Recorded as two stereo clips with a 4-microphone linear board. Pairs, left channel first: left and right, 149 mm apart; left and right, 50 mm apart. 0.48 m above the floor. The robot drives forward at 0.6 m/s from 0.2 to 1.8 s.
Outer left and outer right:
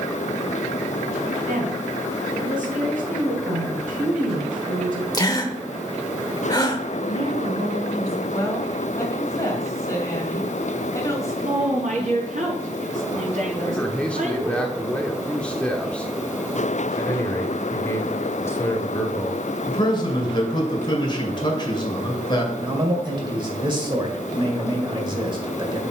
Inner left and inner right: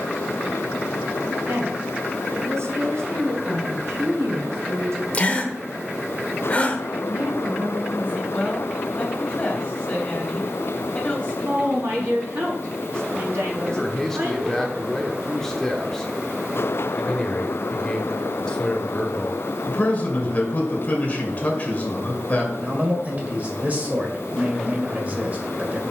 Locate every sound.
1.4 s a woman speaking: 75° right (ahead or behind), 4 m
5.1 s a gasp: 30° left (ahead or behind), 0.9 m
7.0 s a woman speaking: 45° right (ahead or behind), 1.5 m
8.3 s a woman speaking: 25° left (ahead or behind), 2.5 m
11.4 s a woman speaking: 65° right (ahead or behind), 3.5 m
13.7 s a man speaking: 10° left (ahead or behind), 0.9 m
17.0 s a man speaking: 20° left (ahead or behind), 1.5 m
19.7 s a man speaking: 35° left (ahead or behind), 2.5 m
22.6 s a man speaking: 35° right (ahead or behind), 2 m